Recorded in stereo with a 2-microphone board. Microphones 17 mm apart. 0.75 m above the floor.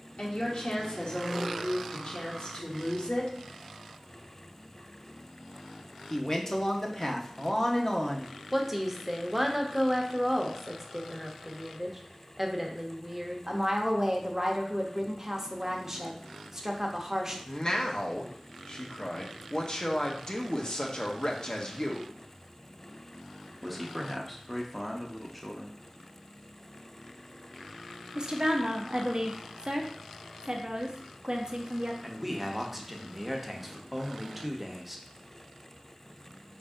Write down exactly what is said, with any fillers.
And your chance has only used the chance to lose it. He went along the path, on and on. What do you say? Why not go after all? Said Stepan Arkadyevitch, evidently weird. A mile away, the rider who had ridden past the wagon shed struck up a harsh... Now, she cried, what shall I do with such a wretch as you? Was he perhaps very fond of little children? Mister Brownlow, I believe, sir, said Rose, glancing from the other. And we have oxygen in the air tanks for only two days.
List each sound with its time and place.
0.2 s a woman speaking: 65° left (ahead or behind), 1.7 m
6.1 s a man speaking: 25° left (ahead or behind), 0.8 m
8.5 s a woman speaking: 10° right (ahead or behind), 0.7 m
13.5 s a woman speaking: 25° right (ahead or behind), 0.8 m
17.5 s a man speaking: 40° left (ahead or behind), 0.9 m
23.6 s a man speaking: centre (ahead or behind), 0.7 m
28.1 s a woman speaking: 50° right (ahead or behind), 0.7 m
32.0 s a man speaking: 10° right (ahead or behind), 0.7 m